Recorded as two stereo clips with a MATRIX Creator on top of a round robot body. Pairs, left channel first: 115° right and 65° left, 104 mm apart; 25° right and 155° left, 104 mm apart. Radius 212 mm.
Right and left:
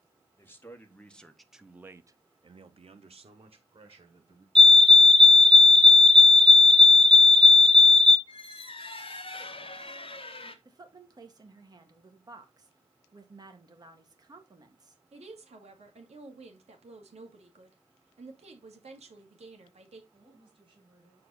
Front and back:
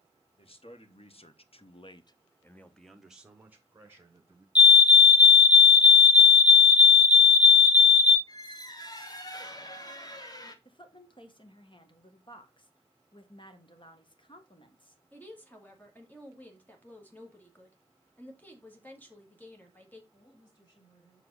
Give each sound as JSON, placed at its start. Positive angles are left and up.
{"t": 0.4, "sound": "a man speaking", "azimuth_deg": -45, "distance_m": 1.8}
{"t": 4.5, "sound": "a fire alarm", "azimuth_deg": -30, "distance_m": 1.0}
{"t": 8.3, "sound": "a squeak", "azimuth_deg": -75, "distance_m": 0.6}
{"t": 10.7, "sound": "a woman speaking", "azimuth_deg": 15, "distance_m": 1.6}
{"t": 15.1, "sound": "a woman speaking", "azimuth_deg": 50, "distance_m": 2.0}
{"t": 20.1, "sound": "a woman speaking", "azimuth_deg": 40, "distance_m": 4.5}